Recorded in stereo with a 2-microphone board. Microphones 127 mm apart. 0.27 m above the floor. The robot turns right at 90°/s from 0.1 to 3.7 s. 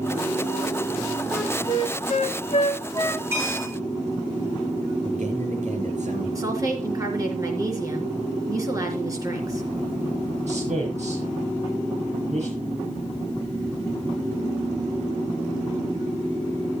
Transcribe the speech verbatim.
Again and again it sounds. Sulfate and carbonate of magnesium, mucilagin the strings. Sticks. Nicht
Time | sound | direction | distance
1.3 | a flute | straight ahead | 0.6 m
3.3 | a bell | 160° right | 6 m
5.0 | a man speaking | 65° right (ahead or behind) | 4.5 m
6.3 | a woman speaking | 25° right (ahead or behind) | 3.5 m
10.5 | a man speaking | 60° right (ahead or behind) | 7 m